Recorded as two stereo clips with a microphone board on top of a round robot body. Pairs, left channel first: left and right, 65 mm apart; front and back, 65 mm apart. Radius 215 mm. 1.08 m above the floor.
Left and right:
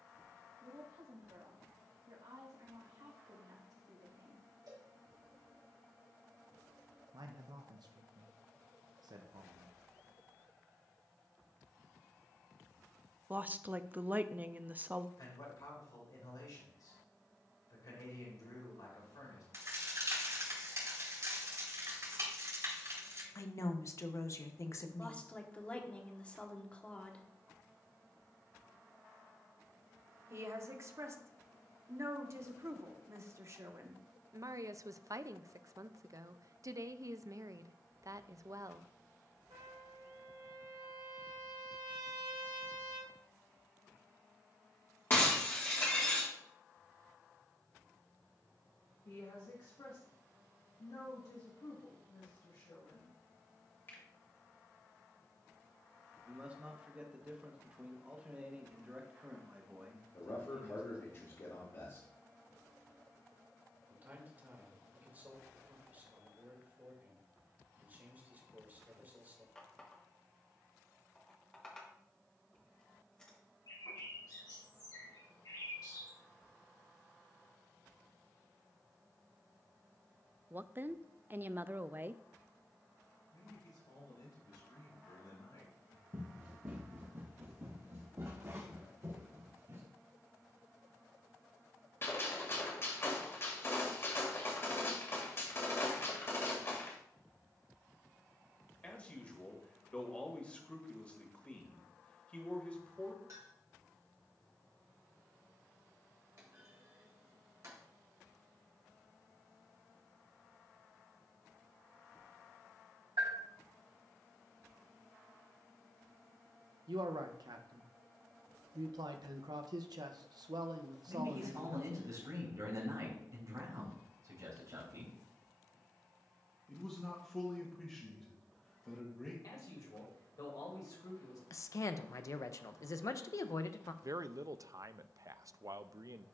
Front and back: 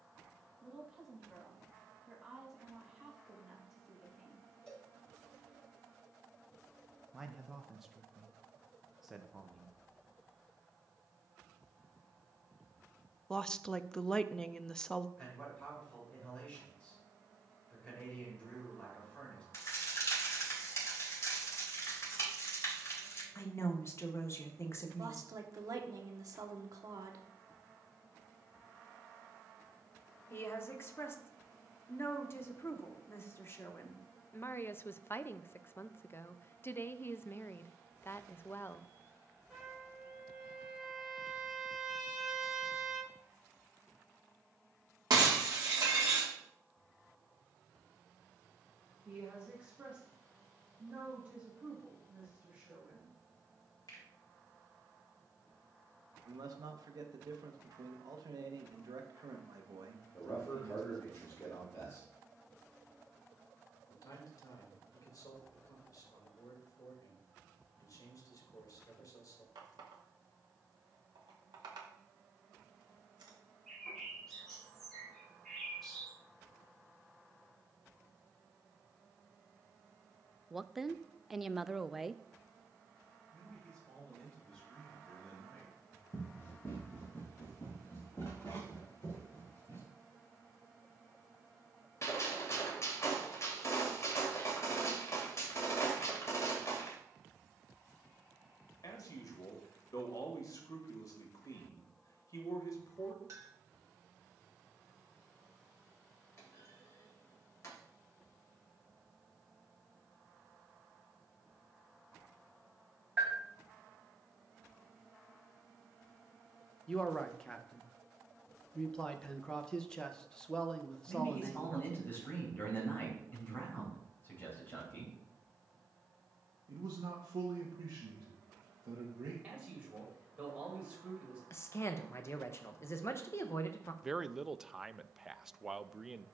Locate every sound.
0.6 s a woman speaking: 95° right, 4 m
4.7 s a cowbell: 80° right, 3.5 m
7.1 s a man speaking: 95° right, 0.6 m
13.3 s a woman speaking: 70° right, 0.6 m
15.2 s a man speaking: 75° left, 4.5 m
19.5 s a crack: 45° right, 4.5 m
23.4 s a woman speaking: 45° left, 0.9 m
25.0 s a woman speaking: 160° left, 1.3 m
30.3 s a woman speaking: 50° right, 1.3 m
34.3 s a woman speaking: 55° right, 0.6 m
39.5 s a trumpet: 95° right, 1.3 m
45.1 s breaking glass: 150° left, 1.4 m
49.0 s a woman speaking: 115° left, 1.6 m
53.9 s a finger snap: 35° left, 2 m
56.3 s a man speaking: 160° right, 1.2 m
60.1 s a man speaking: 60° left, 2.5 m
63.9 s a man speaking: 25° right, 2.5 m
69.5 s a running tap: 170° left, 0.9 m
73.7 s a bird: 85° left, 3 m
80.5 s a woman speaking: 95° right, 0.5 m
83.3 s a man speaking: 80° left, 4 m
86.1 s running footsteps: 45° right, 2 m
92.0 s a gunshot: 40° left, 2.5 m
98.8 s a man speaking: 20° left, 2 m
103.3 s a clink: 135° right, 0.7 m
106.4 s a clunk: 45° right, 1.6 m
113.2 s a bell: 110° right, 1.4 m
116.9 s a man speaking: 80° right, 0.6 m
121.1 s a man speaking: 60° right, 3 m
126.7 s a man speaking: 165° left, 1.1 m
129.4 s a man speaking: 110° left, 2.5 m
131.5 s a man speaking: 50° left, 0.5 m
134.0 s a man speaking: 100° right, 0.5 m